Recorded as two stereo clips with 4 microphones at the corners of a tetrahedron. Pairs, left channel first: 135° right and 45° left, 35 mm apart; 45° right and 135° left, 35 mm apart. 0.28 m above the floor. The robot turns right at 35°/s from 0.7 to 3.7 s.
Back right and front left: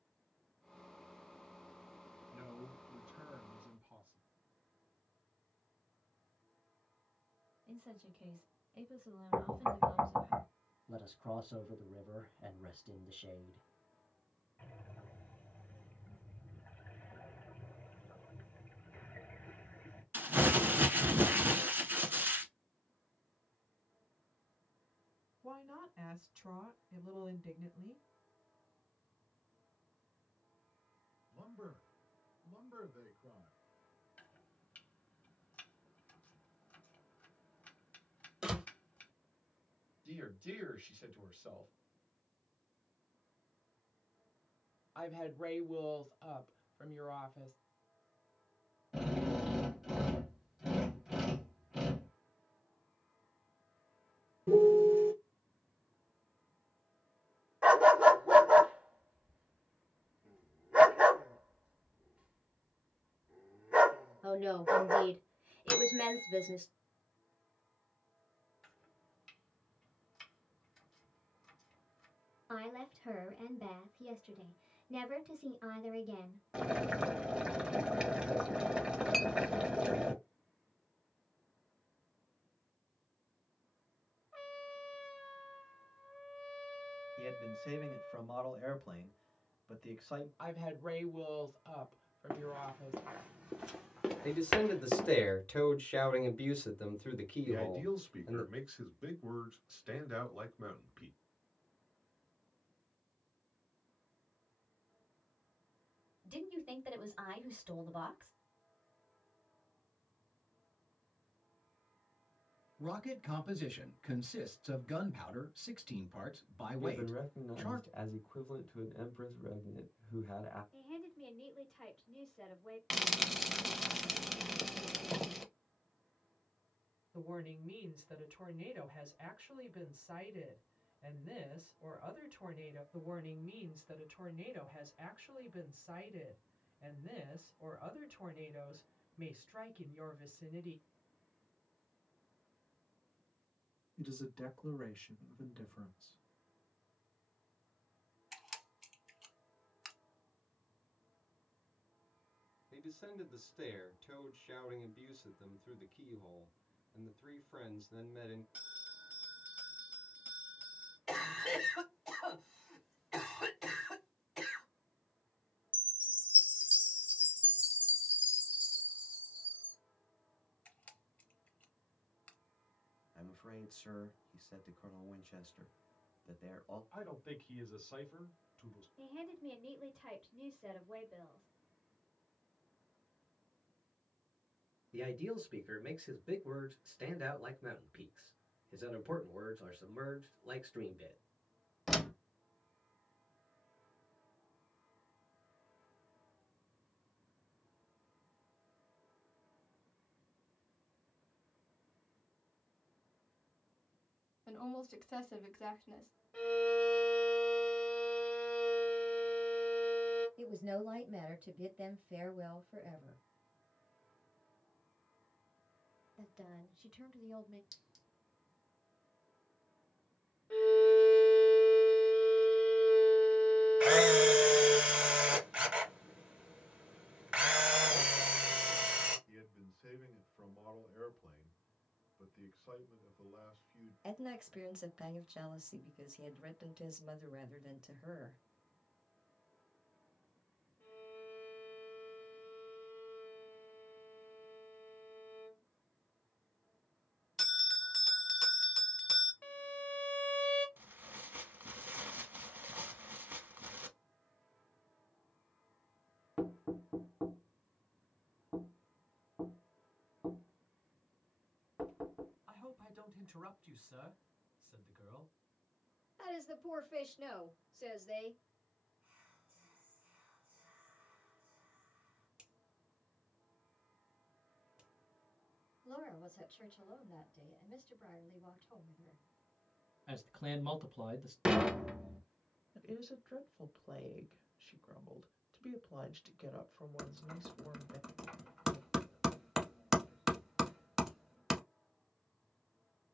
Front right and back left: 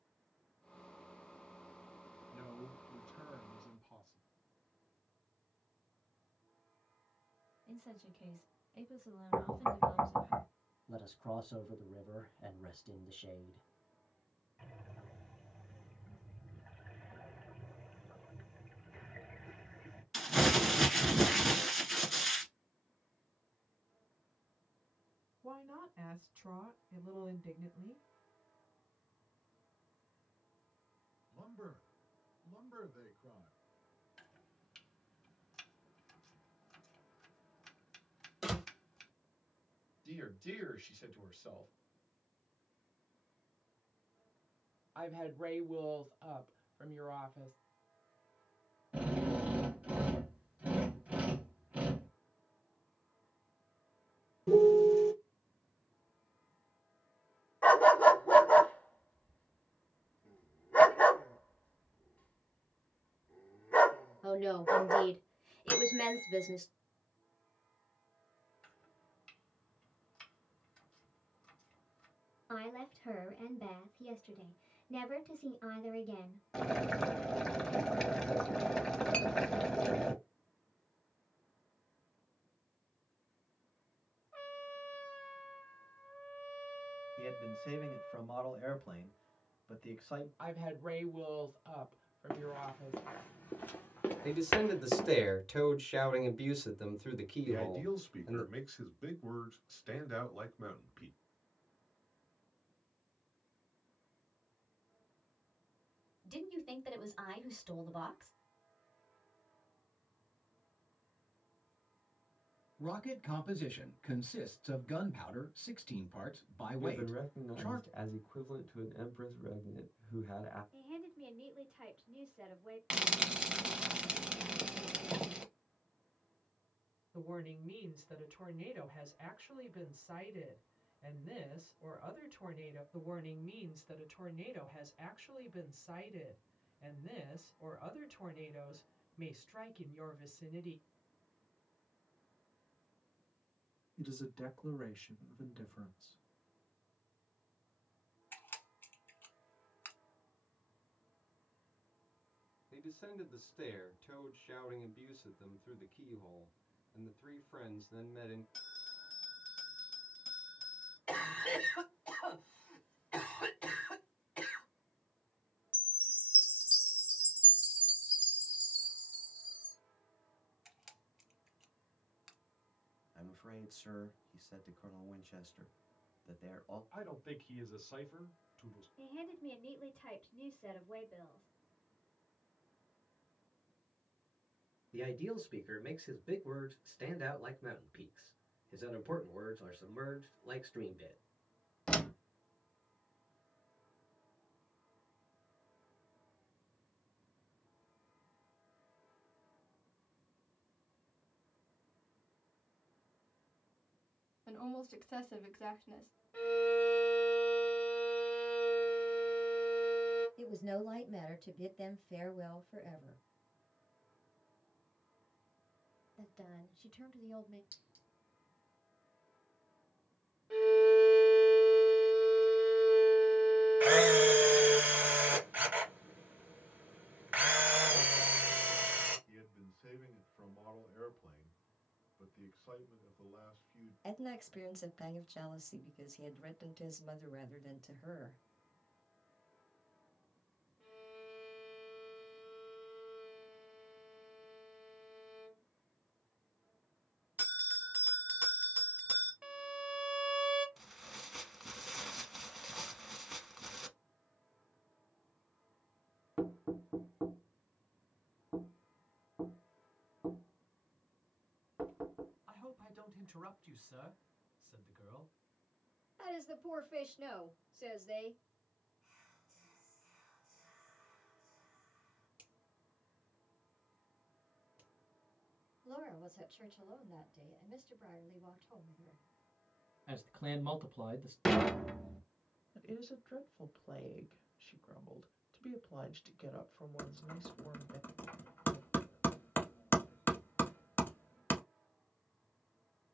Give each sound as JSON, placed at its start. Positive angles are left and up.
{"t": 2.3, "sound": "a man speaking", "azimuth_deg": -20, "distance_m": 1.8}
{"t": 7.7, "sound": "a woman speaking", "azimuth_deg": 55, "distance_m": 1.1}
{"t": 9.3, "sound": "knocking", "azimuth_deg": 5, "distance_m": 1.1}
{"t": 10.9, "sound": "a man speaking", "azimuth_deg": 30, "distance_m": 1.8}
{"t": 14.6, "sound": "breathing", "azimuth_deg": -130, "distance_m": 1.0}
{"t": 20.1, "sound": "crumpling", "azimuth_deg": 45, "distance_m": 0.8}
{"t": 25.4, "sound": "a woman speaking", "azimuth_deg": 100, "distance_m": 2.0}
{"t": 31.3, "sound": "a man speaking", "azimuth_deg": 55, "distance_m": 1.8}
{"t": 34.2, "sound": "chopping", "azimuth_deg": -120, "distance_m": 0.8}
{"t": 38.4, "sound": "a door slam", "azimuth_deg": 65, "distance_m": 0.6}
{"t": 40.0, "sound": "a man speaking", "azimuth_deg": 50, "distance_m": 1.9}
{"t": 45.0, "sound": "a woman speaking", "azimuth_deg": 155, "distance_m": 1.2}
{"t": 48.9, "sound": "a drill", "azimuth_deg": 110, "distance_m": 1.6}
{"t": 54.5, "sound": "a piano", "azimuth_deg": 50, "distance_m": 1.3}
{"t": 57.6, "sound": "a dog barking", "azimuth_deg": -5, "distance_m": 0.8}
{"t": 64.2, "sound": "a woman speaking", "azimuth_deg": 45, "distance_m": 2.0}
{"t": 65.7, "sound": "a bell", "azimuth_deg": -80, "distance_m": 0.6}
{"t": 68.6, "sound": "chopping", "azimuth_deg": -55, "distance_m": 1.6}
{"t": 72.5, "sound": "a woman speaking", "azimuth_deg": 0, "distance_m": 1.1}
{"t": 76.5, "sound": "boiling", "azimuth_deg": 20, "distance_m": 1.0}
{"t": 79.1, "sound": "a clink", "azimuth_deg": -60, "distance_m": 0.5}
{"t": 84.3, "sound": "a trumpet", "azimuth_deg": -55, "distance_m": 1.0}
{"t": 87.2, "sound": "a man speaking", "azimuth_deg": -60, "distance_m": 1.0}
{"t": 90.4, "sound": "a woman speaking", "azimuth_deg": 125, "distance_m": 1.3}
{"t": 92.3, "sound": "running footsteps", "azimuth_deg": 35, "distance_m": 0.8}
{"t": 94.2, "sound": "a man speaking", "azimuth_deg": -135, "distance_m": 1.2}
{"t": 97.5, "sound": "a man speaking", "azimuth_deg": 40, "distance_m": 1.2}
{"t": 106.2, "sound": "a woman speaking", "azimuth_deg": 60, "distance_m": 2.0}
{"t": 112.8, "sound": "a man speaking", "azimuth_deg": -20, "distance_m": 1.5}
{"t": 116.8, "sound": "a man speaking", "azimuth_deg": -85, "distance_m": 1.2}
{"t": 120.7, "sound": "a woman speaking", "azimuth_deg": 160, "distance_m": 1.1}
{"t": 122.9, "sound": "frying", "azimuth_deg": 120, "distance_m": 0.6}
{"t": 127.1, "sound": "a woman speaking", "azimuth_deg": 90, "distance_m": 1.9}
{"t": 132.9, "sound": "a woman speaking", "azimuth_deg": 60, "distance_m": 2.0}
{"t": 144.0, "sound": "a man speaking", "azimuth_deg": -100, "distance_m": 0.9}
{"t": 148.3, "sound": "a camera shutter", "azimuth_deg": -40, "distance_m": 0.8}
{"t": 152.7, "sound": "a man speaking", "azimuth_deg": -70, "distance_m": 1.5}
{"t": 158.5, "sound": "a bell", "azimuth_deg": 30, "distance_m": 1.5}
{"t": 161.1, "sound": "a cough", "azimuth_deg": -45, "distance_m": 1.5}
{"t": 165.7, "sound": "a chime", "azimuth_deg": 85, "distance_m": 1.4}
{"t": 170.7, "sound": "a camera shutter", "azimuth_deg": -145, "distance_m": 0.7}
{"t": 173.2, "sound": "a man speaking", "azimuth_deg": -130, "distance_m": 1.0}
{"t": 176.9, "sound": "a man speaking", "azimuth_deg": -115, "distance_m": 1.5}
{"t": 179.0, "sound": "a woman speaking", "azimuth_deg": -5, "distance_m": 1.5}
{"t": 184.9, "sound": "a man speaking", "azimuth_deg": 100, "distance_m": 1.6}
{"t": 191.9, "sound": "a door slam", "azimuth_deg": -50, "distance_m": 0.8}
{"t": 204.5, "sound": "a woman speaking", "azimuth_deg": -85, "distance_m": 1.4}
{"t": 206.3, "sound": "a violin", "azimuth_deg": -80, "distance_m": 1.1}
{"t": 210.4, "sound": "a woman speaking", "azimuth_deg": 40, "distance_m": 1.6}
{"t": 216.2, "sound": "a woman speaking", "azimuth_deg": 15, "distance_m": 1.1}
{"t": 217.7, "sound": "a clink", "azimuth_deg": 125, "distance_m": 1.3}
{"t": 220.5, "sound": "a violin", "azimuth_deg": -150, "distance_m": 1.2}
{"t": 223.8, "sound": "a camera shutter", "azimuth_deg": 100, "distance_m": 1.7}
{"t": 229.3, "sound": "a man speaking", "azimuth_deg": -40, "distance_m": 1.4}
{"t": 234.0, "sound": "a woman speaking", "azimuth_deg": 30, "distance_m": 0.9}
{"t": 240.8, "sound": "a violin", "azimuth_deg": -140, "distance_m": 1.1}
{"t": 247.4, "sound": "a bell", "azimuth_deg": 135, "distance_m": 0.8}
{"t": 249.4, "sound": "a violin", "azimuth_deg": -170, "distance_m": 0.6}
{"t": 250.8, "sound": "tearing paper", "azimuth_deg": 50, "distance_m": 0.6}
{"t": 256.4, "sound": "knocking", "azimuth_deg": 100, "distance_m": 1.7}
{"t": 262.5, "sound": "a man speaking", "azimuth_deg": 85, "distance_m": 2.0}
{"t": 266.2, "sound": "a woman speaking", "azimuth_deg": 145, "distance_m": 1.2}
{"t": 269.0, "sound": "whispering", "azimuth_deg": 55, "distance_m": 1.5}
{"t": 272.4, "sound": "a finger snap", "azimuth_deg": 100, "distance_m": 1.7}
{"t": 275.8, "sound": "a woman speaking", "azimuth_deg": -165, "distance_m": 1.5}
{"t": 280.1, "sound": "a man speaking", "azimuth_deg": 115, "distance_m": 1.6}
{"t": 281.4, "sound": "dishes clattering", "azimuth_deg": 35, "distance_m": 0.6}
{"t": 282.8, "sound": "a woman speaking", "azimuth_deg": -5, "distance_m": 0.9}
{"t": 287.0, "sound": "typing on a keyboard", "azimuth_deg": -35, "distance_m": 0.9}